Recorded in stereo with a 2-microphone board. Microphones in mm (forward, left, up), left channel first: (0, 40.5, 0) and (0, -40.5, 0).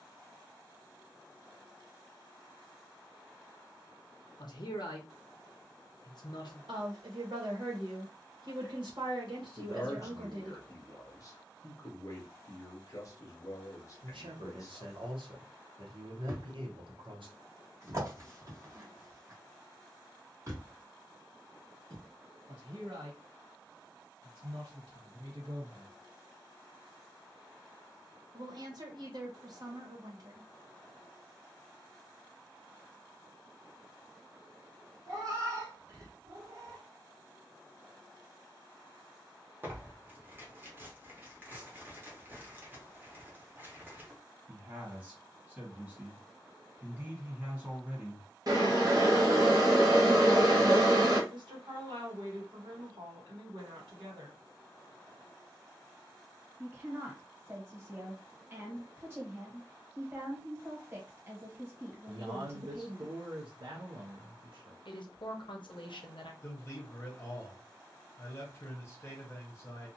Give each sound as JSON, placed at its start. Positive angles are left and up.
{"t": 4.4, "sound": "a man speaking", "side_deg": 55, "distance_m": 0.6}
{"t": 6.7, "sound": "a woman speaking", "side_deg": -70, "distance_m": 1.1}
{"t": 9.6, "sound": "a man speaking", "side_deg": 40, "distance_m": 0.9}
{"t": 14.0, "sound": "a man speaking", "side_deg": -85, "distance_m": 1.0}
{"t": 16.3, "sound": "a thud", "side_deg": -35, "distance_m": 1.3}
{"t": 22.5, "sound": "a man speaking", "side_deg": -75, "distance_m": 1.4}
{"t": 28.3, "sound": "a woman speaking", "side_deg": -55, "distance_m": 1.1}
{"t": 35.1, "sound": "a cat meowing", "side_deg": -40, "distance_m": 1.1}
{"t": 39.6, "sound": "tearing paper", "side_deg": -25, "distance_m": 0.8}
{"t": 44.5, "sound": "a man speaking", "side_deg": -20, "distance_m": 1.5}
{"t": 48.5, "sound": "boiling", "side_deg": -50, "distance_m": 1.0}
{"t": 51.3, "sound": "a woman speaking", "side_deg": -70, "distance_m": 1.4}
{"t": 56.6, "sound": "a woman speaking", "side_deg": -30, "distance_m": 1.3}
{"t": 62.1, "sound": "a man speaking", "side_deg": -70, "distance_m": 0.6}
{"t": 64.8, "sound": "a woman speaking", "side_deg": 75, "distance_m": 0.7}
{"t": 66.4, "sound": "a man speaking", "side_deg": 30, "distance_m": 0.8}